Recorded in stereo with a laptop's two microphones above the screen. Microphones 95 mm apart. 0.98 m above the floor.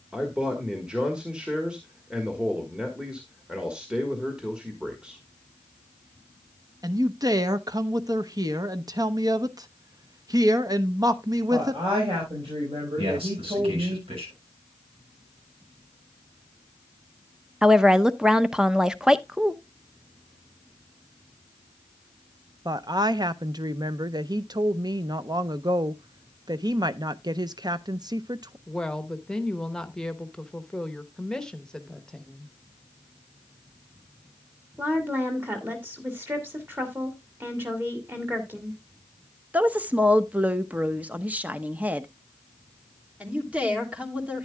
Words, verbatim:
I bought in Johnson shares and the whole of Netley's, and I'll stay with her till she breaks. And you dare come with her here and tell me of it? Here and mock me with uh, it? I happen to remember yes, that he the told sagacious me... bishop. However, I look round upon life quite cool. But I happen to remember that he told me not long ago that he might not get his captaincy for tw- Well, but then you will not be able to fulfill your commission, said D'Artagnan. Lard lamb cutlets with strips of truffle, anchovy, and gherkin. There was a small blue bruise on his shining head. And you dare come with her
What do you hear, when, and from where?
0.1 s a man speaking: 10° right (ahead or behind), 1.3 m
6.8 s a man speaking: 40° right (ahead or behind), 0.9 m
11.5 s a woman speaking: 65° right (ahead or behind), 4.5 m
13.0 s a man speaking: 75° right (ahead or behind), 6 m
17.6 s a woman speaking: 10° right (ahead or behind), 0.7 m
22.6 s a woman speaking: 45° right (ahead or behind), 0.5 m
28.7 s a woman speaking: 5° left (ahead or behind), 0.8 m
34.8 s a woman speaking: 20° right (ahead or behind), 1.9 m
39.5 s a woman speaking: 15° right (ahead or behind), 0.8 m
43.2 s a man speaking: 15° right (ahead or behind), 2.5 m